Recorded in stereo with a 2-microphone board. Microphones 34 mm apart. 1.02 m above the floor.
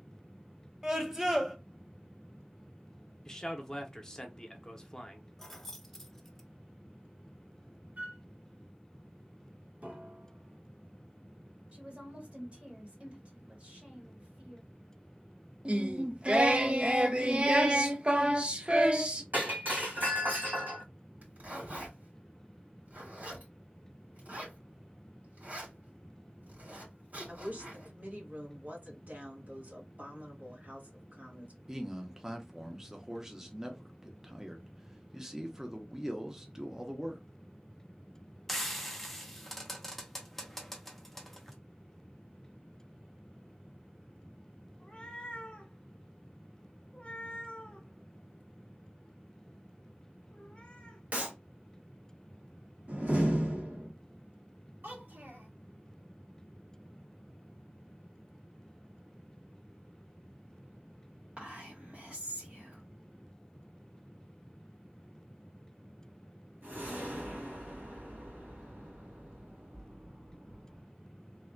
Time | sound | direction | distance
0.8 | a scream | 10° right (ahead or behind) | 0.8 m
3.2 | a man speaking | 20° left (ahead or behind) | 0.7 m
5.4 | keys jangling | 10° left (ahead or behind) | 0.6 m
8.0 | a flute | 60° right (ahead or behind) | 1.1 m
9.8 | a piano | 50° right (ahead or behind) | 0.6 m
11.7 | a woman speaking | 45° right (ahead or behind) | 1.7 m
15.7 | singing | 35° right (ahead or behind) | 0.5 m
19.3 | breaking glass | 65° right (ahead or behind) | 2 m
21.2 | a zipper | 65° right (ahead or behind) | 2 m
27.3 | a woman speaking | 55° right (ahead or behind) | 1.3 m
31.7 | a man speaking | 15° right (ahead or behind) | 0.6 m
38.5 | frying | 5° left (ahead or behind) | 0.6 m
44.8 | a cat meowing | 35° left (ahead or behind) | 0.9 m
51.1 | a clap | 50° right (ahead or behind) | 0.9 m
52.9 | a door slam | 55° right (ahead or behind) | 1.3 m
54.8 | a child speaking | 85° right | 1.9 m
61.4 | whispering | 40° right (ahead or behind) | 1.5 m
66.6 | a whoosh | 75° right (ahead or behind) | 2.5 m